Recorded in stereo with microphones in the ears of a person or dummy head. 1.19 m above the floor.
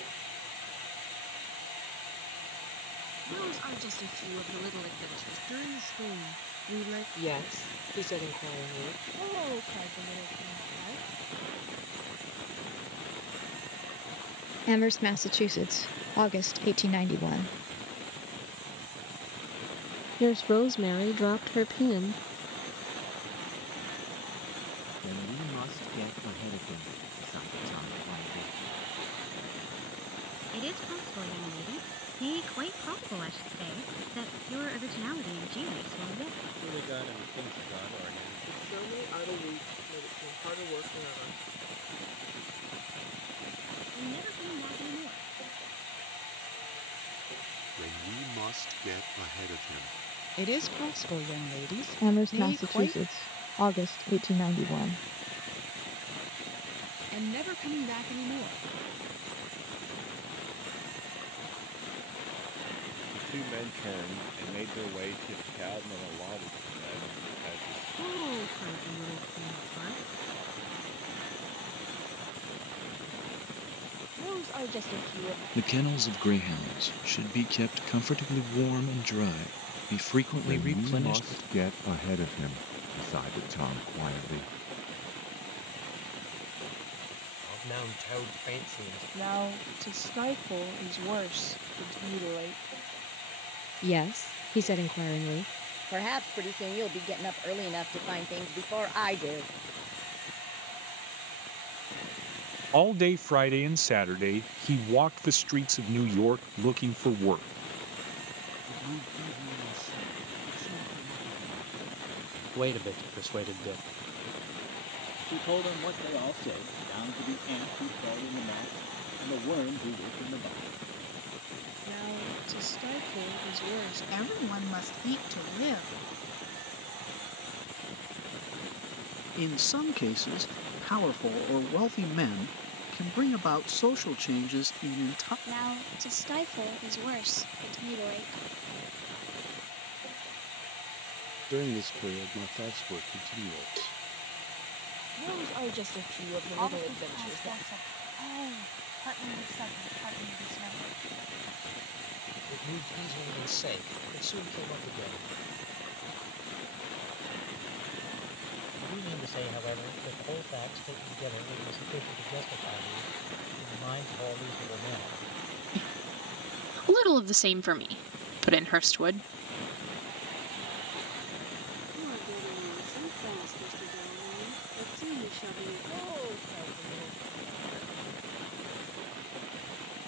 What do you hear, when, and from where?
3.3 s a woman speaking: 85° right; by 5.4 s 90° right
5.5 s a woman speaking: 80° right
7.2 s a woman speaking: 30° left (ahead or behind)
9.2 s a woman speaking: 40° right (ahead or behind)
14.7 s a woman speaking: 35° left (ahead or behind)
20.2 s a woman speaking: 25° left (ahead or behind)
25.0 s a man speaking: 70° left (ahead or behind)
30.5 s a woman speaking: 10° right (ahead or behind)
36.5 s a man speaking: 35° right (ahead or behind)
38.5 s a woman speaking: 50° left (ahead or behind)
43.9 s a woman speaking: 35° right (ahead or behind)
47.8 s a man speaking: 80° right
50.4 s a woman speaking: 15° left (ahead or behind)
52.0 s a woman speaking: 15° left (ahead or behind)
57.1 s a woman speaking: 50° right (ahead or behind)
63.1 s a man speaking: 15° right (ahead or behind)
68.0 s a woman speaking: 10° left (ahead or behind)
74.2 s a woman speaking: 15° right (ahead or behind)
75.5 s a man speaking: 55° left (ahead or behind)
80.5 s a man speaking: 55° left (ahead or behind)
87.4 s a man speaking: 40° left (ahead or behind)
89.1 s a woman speaking: 40° right (ahead or behind)
93.8 s a woman speaking: 30° left (ahead or behind)
95.9 s a woman speaking: 5° right (ahead or behind)
102.7 s a man speaking: 50° right (ahead or behind)
108.7 s a man speaking: 45° right (ahead or behind)
112.5 s a man speaking: 25° right (ahead or behind)
115.2 s a man speaking: 55° left (ahead or behind)
121.8 s a woman speaking: 70° right (ahead or behind)
124.1 s a woman speaking: 90° left
129.4 s a man speaking: 70° left (ahead or behind)
135.5 s a woman speaking: 65° right (ahead or behind)
141.5 s a man speaking: 30° right (ahead or behind)
143.8 s a cowbell: 55° right (ahead or behind)
145.2 s a woman speaking: 40° right (ahead or behind)
146.6 s a woman speaking: 30° right (ahead or behind)
152.5 s a man speaking: 50° left (ahead or behind)
158.8 s a man speaking: 30° left (ahead or behind)
165.8 s a woman speaking: 80° right
172.0 s a woman speaking: 65° right (ahead or behind)
175.9 s a woman speaking: 15° right (ahead or behind)